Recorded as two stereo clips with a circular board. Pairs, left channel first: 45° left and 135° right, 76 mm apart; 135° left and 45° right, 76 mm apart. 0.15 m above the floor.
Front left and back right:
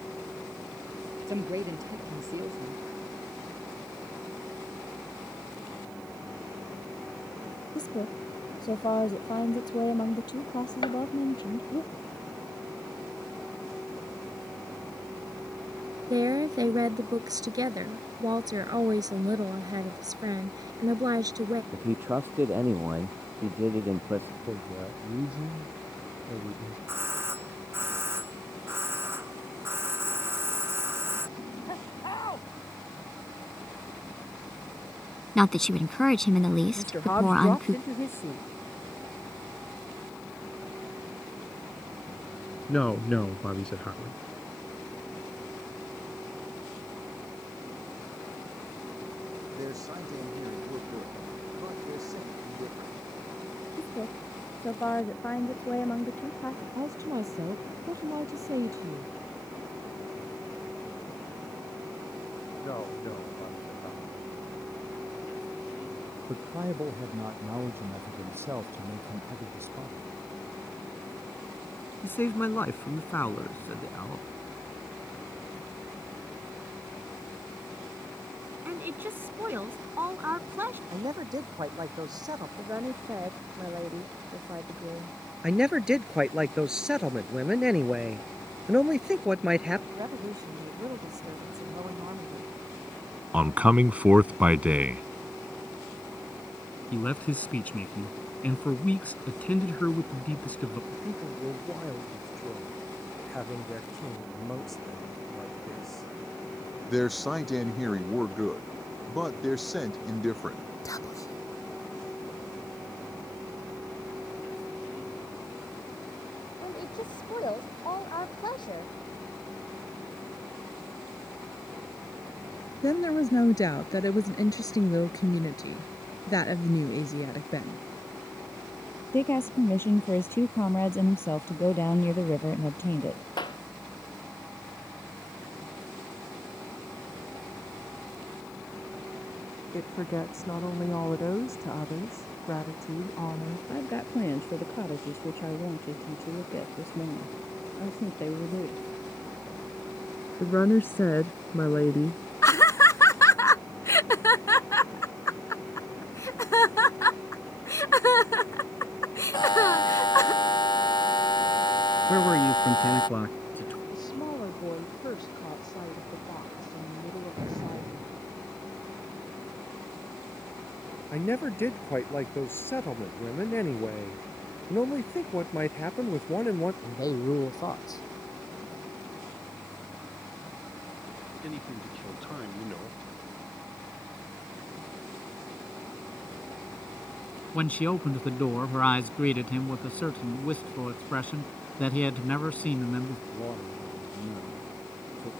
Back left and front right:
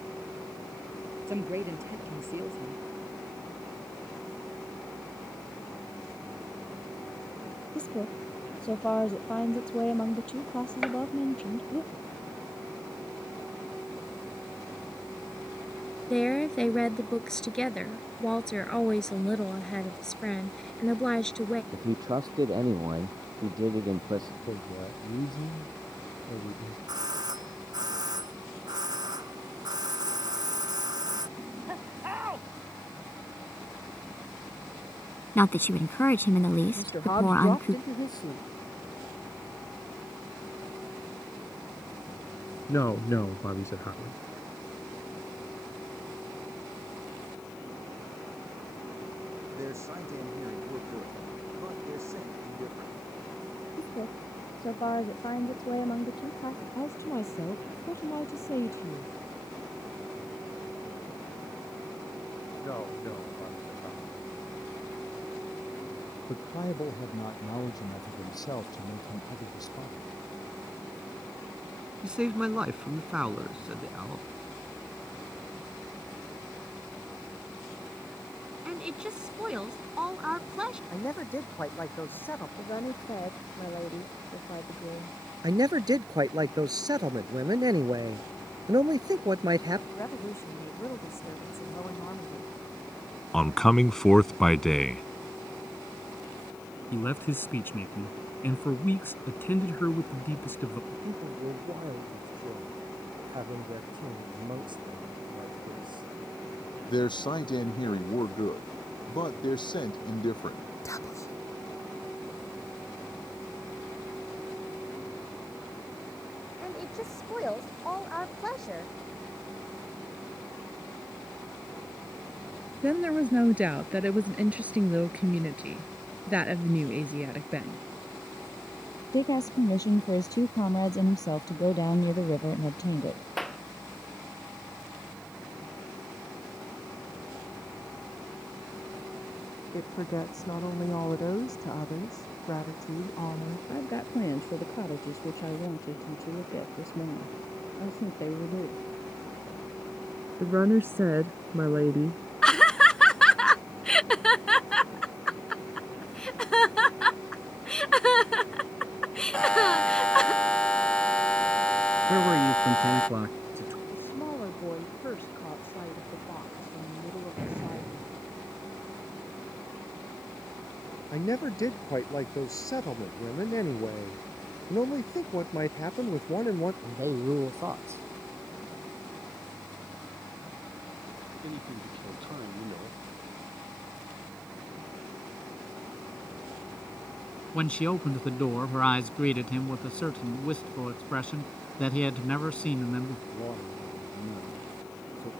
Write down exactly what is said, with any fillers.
Some great intent conceals me. This book, so far as it finds its way among the two classes above mentioned, yeah. There they read the books together, Walter always a little ahead of his friend, and obliged to wait. If he trusted anyone, he did it implicitly. For what reason? Not that she would encourage him in the least, but more uncouth. No, no, Bobby said hotly. Their sight and hearing were good, but their scent indifferent. This book, so far as it finds its way among the two classes. As to myself, what am I to say to you? No, no, Bobby said hotly. But Pliable had not knowledge enough of himself to make him utter the spot. You saved my life from the Fowlers, said the owl. And it just spoils all our pleasure. I never did quite like those settlements. As Annie said, my lady, replied the groom. I never did quite like those settlement women, anyway. And only think what might happen. The revolution made little disturbance in Lower Normandy. On coming forth by day. He left his speech-making, and for weeks attended her with the deepest devotion. People were wild with joy, having their king amongst them like this. Their sight and hearing were good, but their scent indifferent. W. And it just spoils all our pleasure. Then there was no doubt that it was an interesting little community, that of the New Asiatic Bend. Dick asked permission for his two comrades and himself to go down near the river and obtained it. It forgets not only all it owes to others, gratitude, honor. I've got plans for the cottages which I wanted you to look at this morning. I think they were new. The runner said, my lady. Where were you from ten o'clock to twelve? The smaller boy first caught sight of the box in the middle of the sidewalk. I never did quite like those settlement women anyway. And only think what might happen with one and one. And they rule thoughts. Anything to kill time, you know. When she opened the door, her eyes greeted him with a certain wistful expression that he had never seen in them before.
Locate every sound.
1.3 s a man speaking: 95° right
7.8 s a woman speaking: 55° left
10.8 s a gunshot: 40° left
16.1 s a woman speaking: 145° right
21.7 s a man speaking: 75° right
24.5 s a man speaking: 150° left
26.9 s a doorbell: 80° right
31.4 s laughter: 20° left
35.4 s a woman speaking: 120° left
36.8 s a woman speaking: 105° left
42.7 s a man speaking: 115° left
49.5 s a man speaking: 100° right
53.8 s a woman speaking: 110° left
56.8 s a woman speaking: 175° right
62.6 s a man speaking: 80° left
66.3 s a man speaking: 170° left
72.0 s a man speaking: 20° left
78.7 s a woman speaking: 115° right
80.9 s a man speaking: 160° right
82.6 s a woman speaking: 170° left
85.4 s a man speaking: 55° right
89.9 s a woman speaking: 170° right
93.3 s a man speaking: 155° right
96.9 s a man speaking: 95° left
100.9 s a man speaking: 40° right
106.9 s a man speaking: 135° left
110.8 s whispering: 85° left
116.6 s a woman speaking: 50° left
122.8 s a woman speaking: 25° left
129.1 s a woman speaking: 100° left
133.4 s a clap: 45° left
139.7 s a woman speaking: 95° left
143.7 s a woman speaking: 95° left
150.4 s a woman speaking: straight ahead
152.4 s laughter: 60° left
159.3 s a buzzer: 55° left
162.1 s a man speaking: 10° right
163.9 s a woman speaking: 70° left
167.4 s an explosion: 110° right
171.1 s a man speaking: 100° left
176.8 s a man speaking: 10° left
181.4 s a man speaking: 45° right
187.5 s a man speaking: 85° left
193.3 s a man speaking: 90° left